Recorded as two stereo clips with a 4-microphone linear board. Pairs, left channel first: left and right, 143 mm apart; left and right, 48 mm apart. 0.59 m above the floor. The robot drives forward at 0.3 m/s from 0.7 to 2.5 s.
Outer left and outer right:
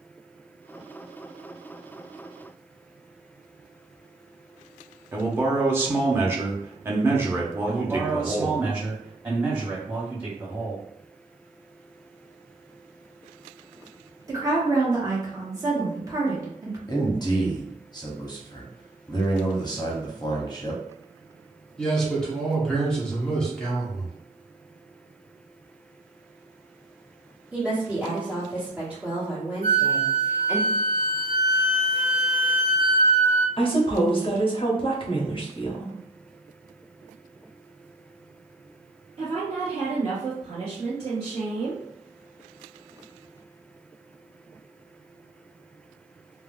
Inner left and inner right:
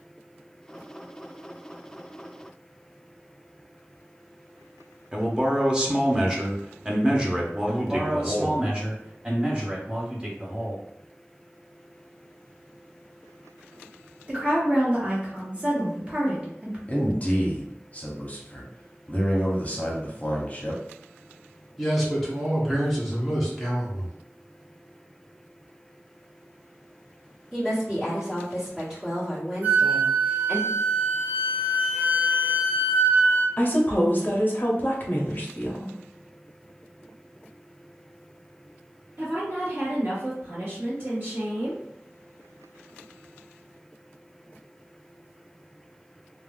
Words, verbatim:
I will borrow a small measure and measure it while you dig the hole. I will borrow a small measure and measure it while you dig the hole. The crowd around the icon suddenly parted and... Indeed, said Lucifer, leering over the side of the flying ship. Yes, but to all appearances a most gallant one. He must be at his office by twelve on Wednesday, and... I suppose that is how blackmailers feel. Have I not had enough of punishment and shame?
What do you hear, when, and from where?
5.1 s a man speaking: 15° right (ahead or behind), 0.7 m
7.7 s a man speaking: 30° right (ahead or behind), 1.6 m
14.3 s a woman speaking: 25° right (ahead or behind), 1.0 m
16.9 s a man speaking: 30° left (ahead or behind), 0.8 m
21.8 s a man speaking: 5° left (ahead or behind), 1.1 m
27.5 s a woman speaking: 10° right (ahead or behind), 1.3 m
29.6 s a flute: 40° right (ahead or behind), 0.8 m
33.6 s a woman speaking: 40° left (ahead or behind), 0.8 m
39.2 s a woman speaking: 40° right (ahead or behind), 1.3 m